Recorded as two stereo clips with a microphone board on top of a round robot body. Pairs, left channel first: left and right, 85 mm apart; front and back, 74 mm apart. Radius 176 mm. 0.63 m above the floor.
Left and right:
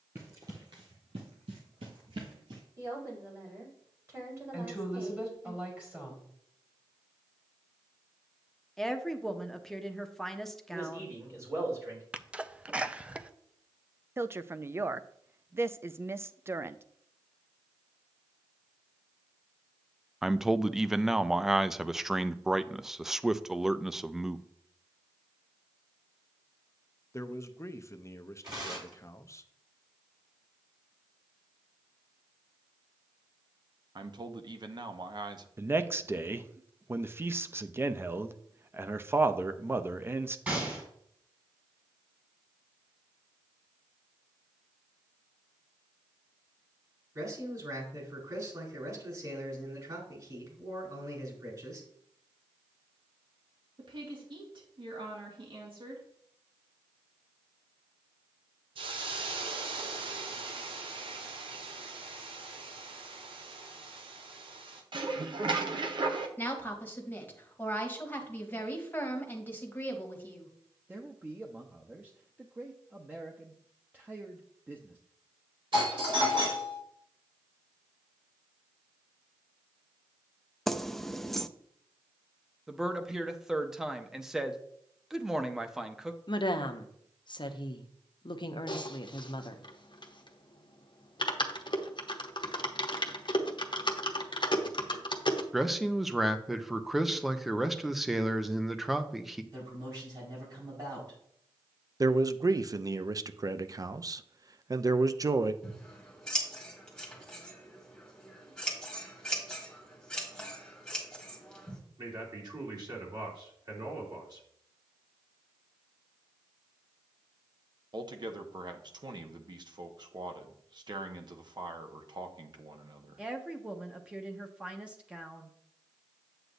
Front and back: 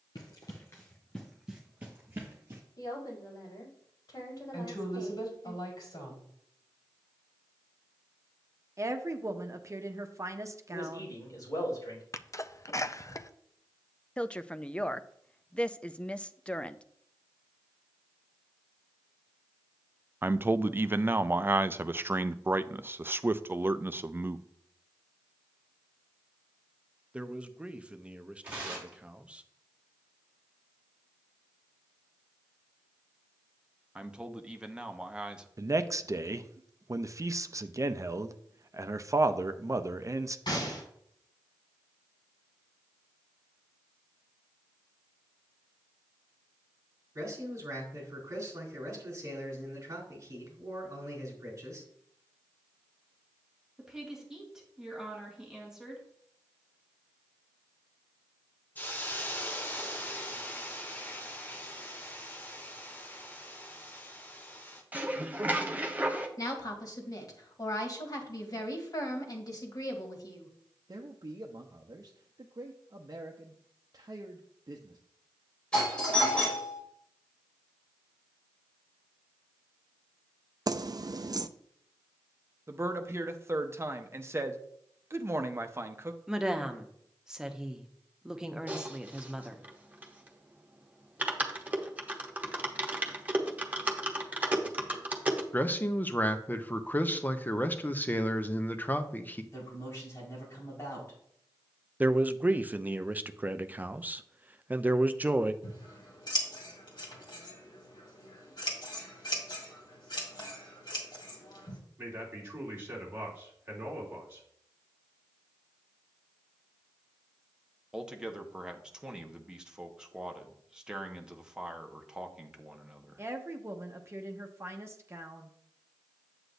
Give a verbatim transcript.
He opened the letter, turned to the And to last page, Elizabeth a and like sum. Every woman appeared in her finest He was gown. eating as well as drinking. Pilcher from New York. This is Miss Durrant. I'm told that even now my eyes have a strained brightness, a swift alertness of mood. There was grief in the aristocratic house. I'm told that even now my eyes... The next day, when the feast was again held, and her father, mother, and... Dressing was rapid, for Chris, like the rest of the sailors in the tropic heat, wore only his breeches. The pig is eat, your honor, he answered. Now, Papa, submit, or I shall have to be very firm and disagreeable with you. There will be, among others, the great American tired business. The bird appeared a third time, and said, "Good morning, my fine cook." "Madame," said he, looking earnestly at his mother. Dressing was rapid, for Chris, like the rest of the sailors in the tropic heat... Their promotions had never come about. There was grief in the aristocratic house, and there was joy. May that be truly said of us, and all of us. Altogether, perhaps twenty of the beast folk squatted, staring into the fire or talking to one another. Every woman appeared in her finest gown.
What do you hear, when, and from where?
0.1 s running footsteps: 25° right, 0.8 m; by 2.6 s 130° right, 1.2 m
2.8 s a woman speaking: 35° right, 5 m
4.5 s a woman speaking: 20° right, 4 m
8.8 s a woman speaking: 175° left, 1.0 m
10.7 s a man speaking: 35° right, 3.5 m
12.1 s a sneeze: 20° right, 0.7 m
14.2 s a woman speaking: 60° right, 0.6 m
20.2 s a man speaking: 170° right, 0.6 m
27.1 s a man speaking: 115° left, 0.8 m
28.4 s tearing paper: 115° right, 3 m
34.0 s a man speaking: 105° right, 0.9 m
35.6 s a man speaking: 145° right, 0.7 m
40.5 s a gunshot: 20° right, 5 m
47.1 s a man speaking: 135° right, 4 m
53.8 s a woman speaking: 100° right, 2 m
58.8 s a hiss: 65° right, 0.8 m
64.9 s dishes clattering: 115° right, 1.1 m
66.4 s a woman speaking: 25° left, 1.8 m
70.9 s a man speaking: 155° right, 0.9 m
75.7 s a doorbell: 75° right, 5 m
80.7 s keys jangling: 175° left, 0.6 m
82.7 s a man speaking: 170° right, 1.0 m
86.3 s a woman speaking: 100° left, 0.9 m
88.7 s typing on a keyboard: 110° left, 1.0 m
95.5 s a man speaking: 5° right, 0.8 m
99.5 s a man speaking: 50° right, 4.5 m
102.0 s a man speaking: 120° right, 0.6 m
105.6 s scissors: 10° left, 2 m
112.0 s a man speaking: 120° right, 3 m
117.9 s a man speaking: 105° right, 1.2 m
123.2 s a woman speaking: 160° right, 1.1 m